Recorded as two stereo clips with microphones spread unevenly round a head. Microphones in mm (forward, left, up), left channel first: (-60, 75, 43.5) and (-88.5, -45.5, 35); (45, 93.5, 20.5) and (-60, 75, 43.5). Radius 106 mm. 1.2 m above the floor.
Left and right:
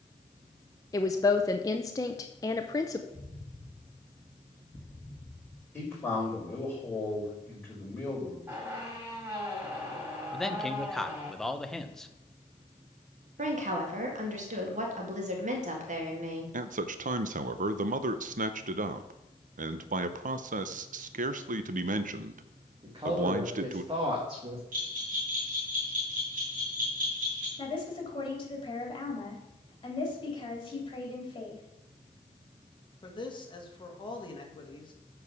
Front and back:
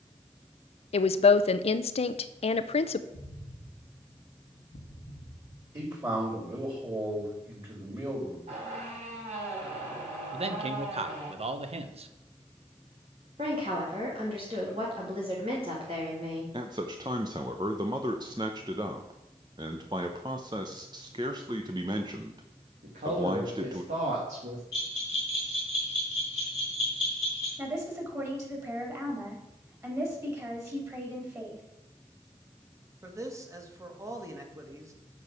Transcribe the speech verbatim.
It was both an instinct and a principle. He found a little hole into the meal room. Then came the cock with all the hens. Frank, however, understood what a blizzard meant up there in Maine. At such times, however, the mother snatched it up, and by a process scarcely to be mentioned, obliged it to thoughts with. Now this was according to the prayer of Alma, and this because he prayed in faith. For this, as for all the inequities,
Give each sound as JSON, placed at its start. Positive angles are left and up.
{"t": 0.9, "sound": "a woman speaking", "azimuth_deg": 10, "distance_m": 0.5}
{"t": 3.1, "sound": "an explosion", "azimuth_deg": 0, "distance_m": 1.3}
{"t": 5.7, "sound": "a man speaking", "azimuth_deg": 150, "distance_m": 4.0}
{"t": 8.5, "sound": "a squeak", "azimuth_deg": -175, "distance_m": 4.0}
{"t": 10.3, "sound": "a man speaking", "azimuth_deg": 165, "distance_m": 1.1}
{"t": 13.4, "sound": "a woman speaking", "azimuth_deg": -110, "distance_m": 2.0}
{"t": 16.5, "sound": "a man speaking", "azimuth_deg": -100, "distance_m": 0.6}
{"t": 22.8, "sound": "a woman speaking", "azimuth_deg": -155, "distance_m": 2.0}
{"t": 24.7, "sound": "a bell", "azimuth_deg": -65, "distance_m": 2.5}
{"t": 27.6, "sound": "a woman speaking", "azimuth_deg": 125, "distance_m": 4.0}
{"t": 33.0, "sound": "a man speaking", "azimuth_deg": 125, "distance_m": 2.0}